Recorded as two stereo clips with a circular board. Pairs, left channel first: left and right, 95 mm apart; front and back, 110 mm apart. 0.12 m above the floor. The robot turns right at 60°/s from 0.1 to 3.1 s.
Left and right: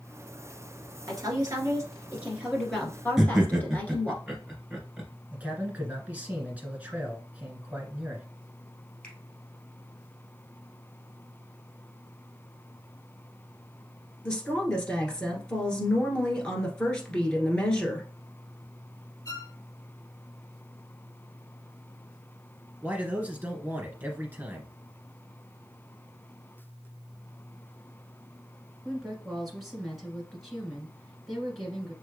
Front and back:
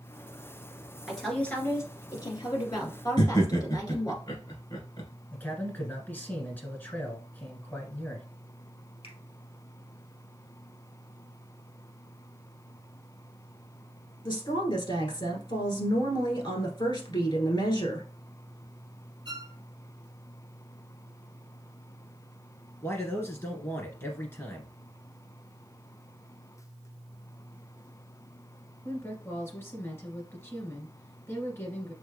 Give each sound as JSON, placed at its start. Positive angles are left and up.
{"t": 1.1, "sound": "a woman speaking", "azimuth_deg": -95, "distance_m": 1.6}
{"t": 3.2, "sound": "laughter", "azimuth_deg": -5, "distance_m": 1.6}
{"t": 5.3, "sound": "a man speaking", "azimuth_deg": -45, "distance_m": 1.2}
{"t": 9.0, "sound": "a finger snap", "azimuth_deg": 15, "distance_m": 2.0}
{"t": 14.2, "sound": "a woman speaking", "azimuth_deg": 15, "distance_m": 1.5}
{"t": 19.2, "sound": "a violin", "azimuth_deg": 135, "distance_m": 1.4}
{"t": 22.8, "sound": "a man speaking", "azimuth_deg": -35, "distance_m": 1.7}
{"t": 28.8, "sound": "a woman speaking", "azimuth_deg": -5, "distance_m": 1.6}